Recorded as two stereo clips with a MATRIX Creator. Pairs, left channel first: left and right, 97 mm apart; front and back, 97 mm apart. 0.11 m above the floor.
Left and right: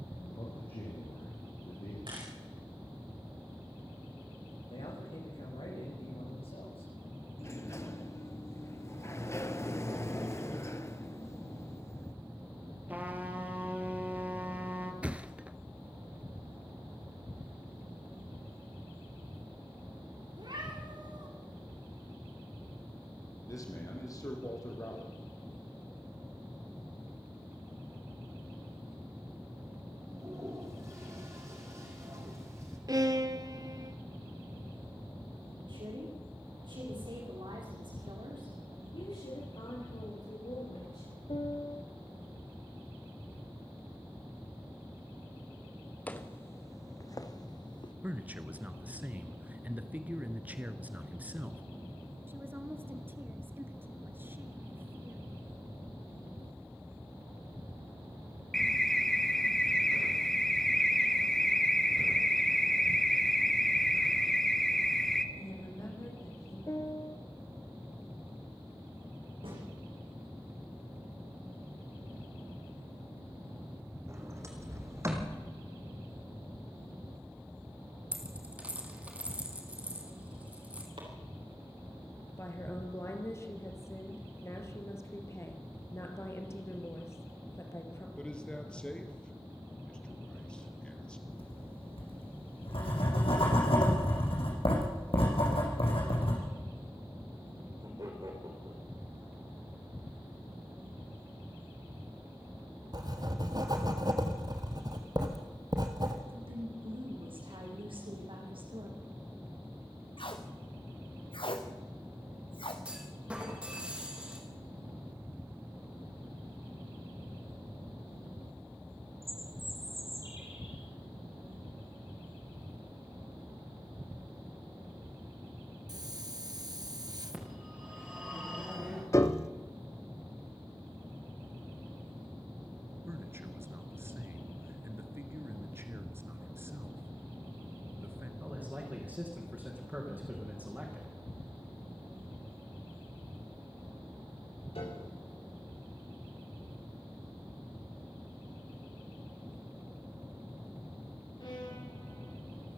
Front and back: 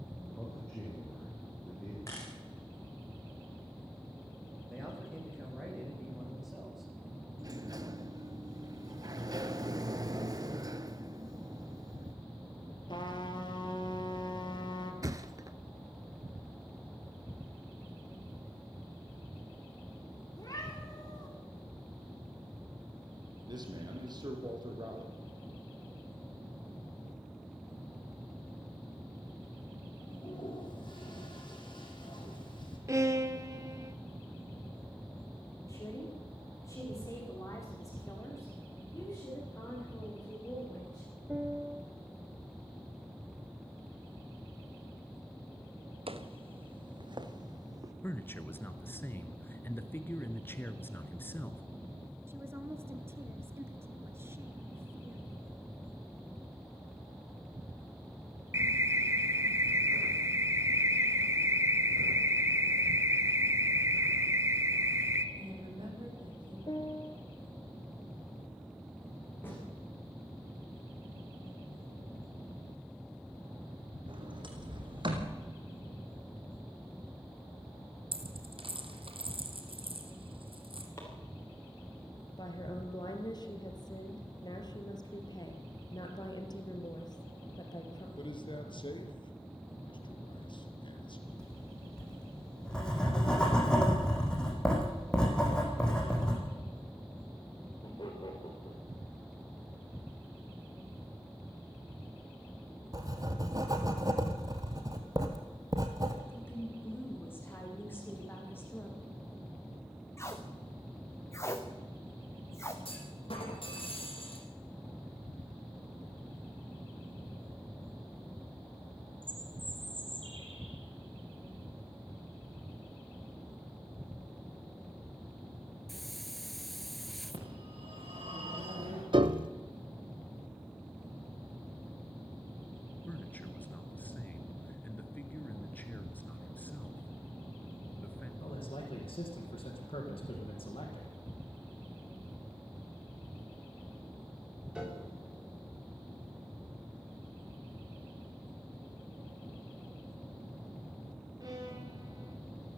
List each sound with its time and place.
0.1 s a man speaking: 80° left, 5.5 m
2.1 s a camera shutter: 60° right, 6.5 m
4.7 s a man speaking: 95° left, 8.5 m
7.4 s a sliding door: 140° left, 0.7 m
12.9 s a trumpet: 20° right, 2.0 m
15.0 s a thud: 160° right, 0.8 m
20.4 s a cat meowing: 55° right, 7.5 m
23.5 s a man speaking: 140° left, 4.5 m
30.1 s a toilet flushing: 35° right, 5 m
32.9 s a violin: 130° right, 1.0 m
35.7 s a woman speaking: 55° right, 8 m
38.9 s a woman speaking: 70° left, 9.5 m
41.3 s a piano: 110° left, 1.0 m
46.1 s footsteps: 165° left, 1.8 m; by 47.9 s 130° left, 2.5 m
48.0 s a man speaking: 35° right, 1.2 m
52.3 s a woman speaking: 140° right, 1.4 m
58.5 s an alarm: 170° left, 1.2 m
65.3 s a woman speaking: 145° left, 6.5 m
66.7 s a piano: 35° left, 1.5 m
69.4 s a snare drum: 70° right, 8.5 m
74.1 s a sliding door: 150° right, 3.5 m
78.1 s a dropped coin: 165° right, 2 m
81.0 s chopping: 65° right, 7 m
82.4 s a woman speaking: 35° left, 3 m
88.2 s a man speaking: 10° left, 2.5 m
91.3 s writing: 80° left, 5.5 m
97.8 s laughter: 40° right, 6.5 m
102.9 s writing: 135° right, 2 m
106.3 s a woman speaking: 70° right, 7 m
110.2 s tape being pulled: 60° left, 2.5 m
112.8 s a clunk: 15° right, 5 m
119.2 s a bird: 150° right, 3.5 m
125.9 s a hiss: 90° right, 1.3 m
127.3 s a phone ringing: 170° right, 7 m
129.1 s a piano: 145° left, 0.9 m
133.1 s a man speaking: 55° right, 1.7 m
138.4 s a man speaking: 20° right, 4.5 m
144.8 s a piano: 100° left, 7 m
151.4 s a violin: 130° left, 5 m